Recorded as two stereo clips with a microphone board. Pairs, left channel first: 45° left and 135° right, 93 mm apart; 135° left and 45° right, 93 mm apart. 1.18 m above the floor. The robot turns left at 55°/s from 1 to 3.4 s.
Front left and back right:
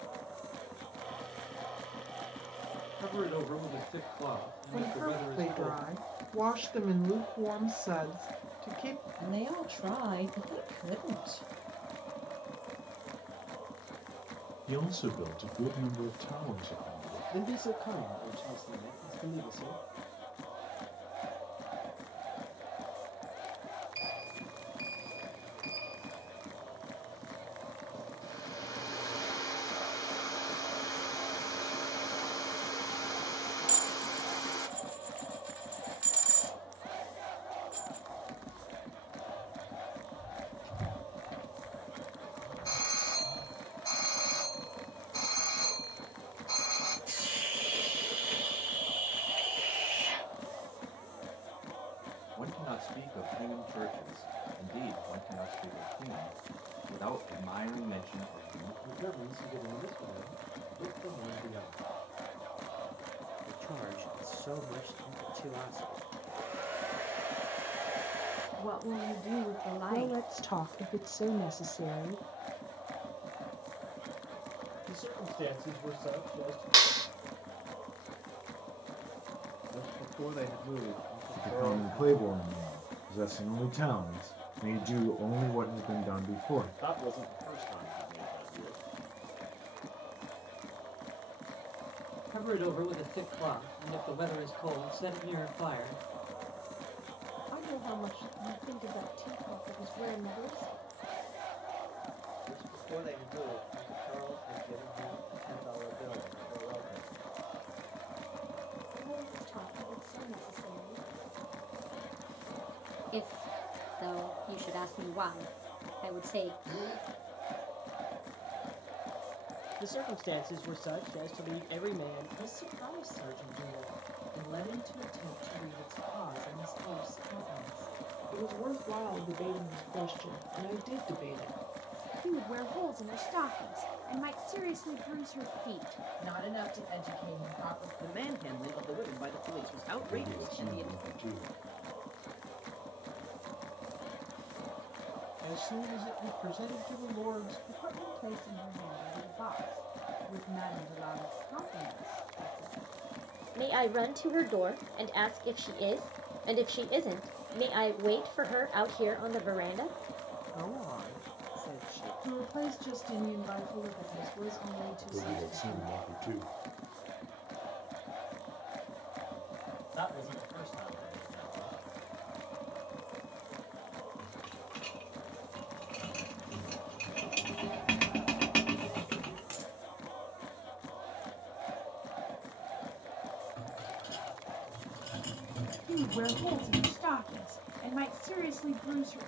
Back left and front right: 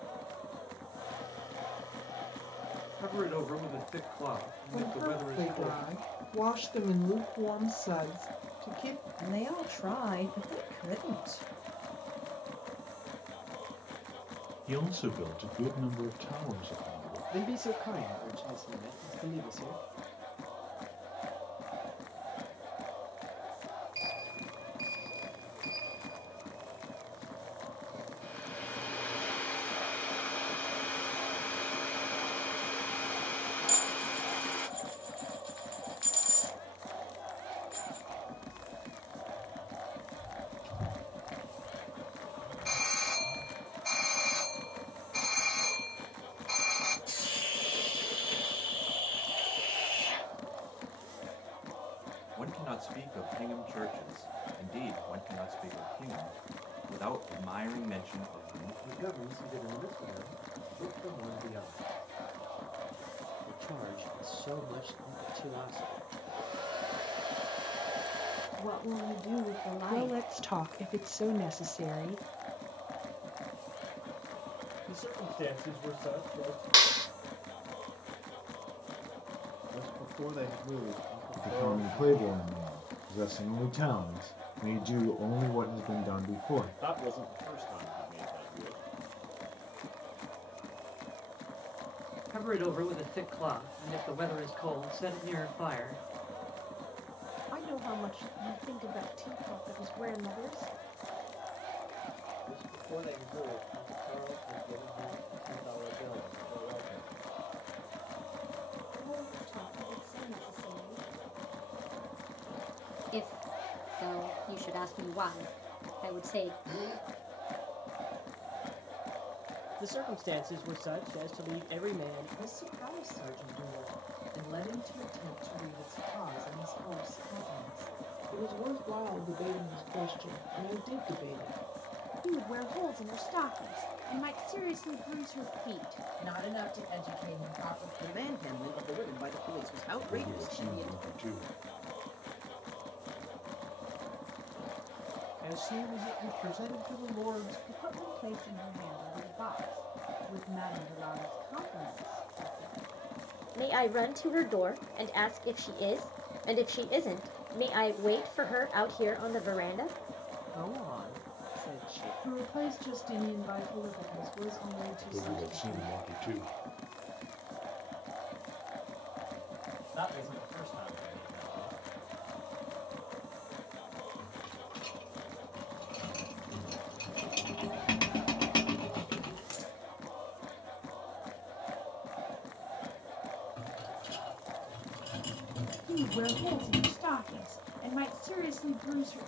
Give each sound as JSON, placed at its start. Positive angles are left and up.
{"t": 3.0, "sound": "a man speaking", "azimuth_deg": 90, "distance_m": 1.2}
{"t": 4.7, "sound": "a woman speaking", "azimuth_deg": 150, "distance_m": 1.1}
{"t": 9.2, "sound": "a woman speaking", "azimuth_deg": -165, "distance_m": 0.7}
{"t": 14.7, "sound": "a man speaking", "azimuth_deg": 20, "distance_m": 1.0}
{"t": 17.3, "sound": "a man speaking", "azimuth_deg": 35, "distance_m": 1.1}
{"t": 23.9, "sound": "a sliding door", "azimuth_deg": -90, "distance_m": 0.6}
{"t": 28.2, "sound": "a hair dryer", "azimuth_deg": 70, "distance_m": 0.8}
{"t": 33.7, "sound": "dishes clattering", "azimuth_deg": -65, "distance_m": 1.2}
{"t": 38.1, "sound": "footsteps", "azimuth_deg": 105, "distance_m": 1.8}
{"t": 42.6, "sound": "a doorbell", "azimuth_deg": 50, "distance_m": 1.4}
{"t": 47.1, "sound": "a hiss", "azimuth_deg": 155, "distance_m": 1.7}
{"t": 52.4, "sound": "a man speaking", "azimuth_deg": 40, "distance_m": 1.0}
{"t": 58.8, "sound": "a man speaking", "azimuth_deg": 70, "distance_m": 1.2}
{"t": 63.5, "sound": "a man speaking", "azimuth_deg": -70, "distance_m": 0.7}
{"t": 66.1, "sound": "a hair dryer", "azimuth_deg": -70, "distance_m": 0.7}
{"t": 68.6, "sound": "a woman speaking", "azimuth_deg": 115, "distance_m": 1.2}
{"t": 69.9, "sound": "a woman speaking", "azimuth_deg": 35, "distance_m": 0.6}
{"t": 74.9, "sound": "a man speaking", "azimuth_deg": 175, "distance_m": 1.0}
{"t": 76.7, "sound": "a clap", "azimuth_deg": -90, "distance_m": 0.8}
{"t": 79.7, "sound": "a man speaking", "azimuth_deg": -30, "distance_m": 0.8}
{"t": 81.4, "sound": "a man speaking", "azimuth_deg": 105, "distance_m": 0.7}
{"t": 86.8, "sound": "a man speaking", "azimuth_deg": 5, "distance_m": 1.1}
{"t": 92.3, "sound": "a man speaking", "azimuth_deg": 60, "distance_m": 1.1}
{"t": 97.5, "sound": "a woman speaking", "azimuth_deg": 40, "distance_m": 0.9}
{"t": 102.5, "sound": "a man speaking", "azimuth_deg": 150, "distance_m": 1.8}
{"t": 109.0, "sound": "a woman speaking", "azimuth_deg": 130, "distance_m": 1.2}
{"t": 113.1, "sound": "a woman speaking", "azimuth_deg": 175, "distance_m": 0.6}
{"t": 116.7, "sound": "a gasp", "azimuth_deg": -10, "distance_m": 1.7}
{"t": 119.8, "sound": "a man speaking", "azimuth_deg": 0, "distance_m": 0.6}
{"t": 122.4, "sound": "a woman speaking", "azimuth_deg": 90, "distance_m": 2.0}
{"t": 128.3, "sound": "a woman speaking", "azimuth_deg": -50, "distance_m": 1.2}
{"t": 132.2, "sound": "a woman speaking", "azimuth_deg": 175, "distance_m": 0.5}
{"t": 136.2, "sound": "a woman speaking", "azimuth_deg": 95, "distance_m": 2.0}
{"t": 138.0, "sound": "a man speaking", "azimuth_deg": 100, "distance_m": 0.8}
{"t": 140.0, "sound": "a man speaking", "azimuth_deg": 50, "distance_m": 1.2}
{"t": 145.4, "sound": "a man speaking", "azimuth_deg": -95, "distance_m": 0.9}
{"t": 147.7, "sound": "a woman speaking", "azimuth_deg": -5, "distance_m": 2.0}
{"t": 153.6, "sound": "a woman speaking", "azimuth_deg": -175, "distance_m": 0.7}
{"t": 160.5, "sound": "a woman speaking", "azimuth_deg": 10, "distance_m": 0.6}
{"t": 162.2, "sound": "a woman speaking", "azimuth_deg": 95, "distance_m": 2.0}
{"t": 165.0, "sound": "a man speaking", "azimuth_deg": -125, "distance_m": 0.7}
{"t": 169.9, "sound": "a man speaking", "azimuth_deg": 0, "distance_m": 1.9}
{"t": 174.2, "sound": "a rattle", "azimuth_deg": 120, "distance_m": 1.0}
{"t": 179.5, "sound": "a dropped coin", "azimuth_deg": 165, "distance_m": 1.2}
{"t": 183.6, "sound": "a rattle", "azimuth_deg": 105, "distance_m": 2.0}
{"t": 185.9, "sound": "a woman speaking", "azimuth_deg": 110, "distance_m": 2.0}